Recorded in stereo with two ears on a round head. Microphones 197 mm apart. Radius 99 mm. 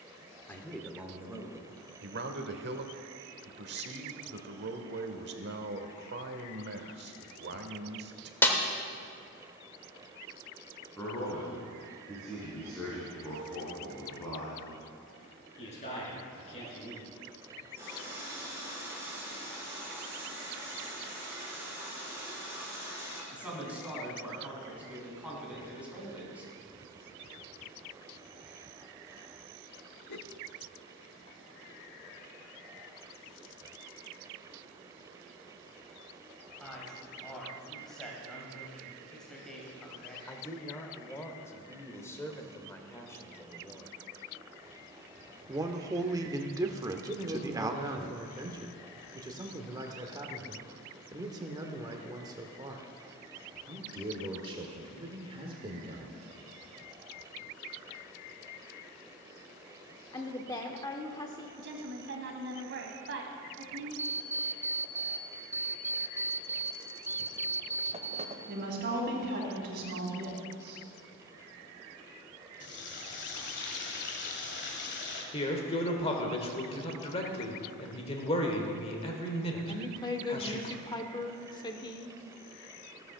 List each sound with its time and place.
0.5 s a man speaking: 10° left (ahead or behind), 1.0 m; by 1.9 s 20° right (ahead or behind), 2.5 m
2.0 s a man speaking: 50° right (ahead or behind), 1.2 m
8.4 s a snare drum: 10° left (ahead or behind), 1.1 m
11.0 s a man speaking: 10° left (ahead or behind), 3.5 m
15.6 s a man speaking: 35° left (ahead or behind), 5 m
17.8 s a running tap: 10° right (ahead or behind), 5.5 m
23.3 s a man speaking: 5° right (ahead or behind), 4 m
30.1 s a whoosh: 80° left, 1.0 m
36.6 s a man speaking: 5° left (ahead or behind), 2 m
40.3 s a man speaking: 15° left (ahead or behind), 1.3 m
45.5 s a man speaking: 15° right (ahead or behind), 0.8 m
47.1 s a man speaking: 20° right (ahead or behind), 1.1 m
53.7 s a man speaking: 25° right (ahead or behind), 1.2 m
60.1 s a woman speaking: 15° left (ahead or behind), 0.7 m
61.6 s a woman speaking: 60° right (ahead or behind), 2.5 m
64.0 s an alarm clock: 30° right (ahead or behind), 0.9 m
68.5 s a woman speaking: 45° right (ahead or behind), 3 m
72.6 s a running tap: 55° left (ahead or behind), 1.6 m
75.3 s a man speaking: 30° left (ahead or behind), 1.5 m
79.7 s a woman speaking: 20° left (ahead or behind), 0.9 m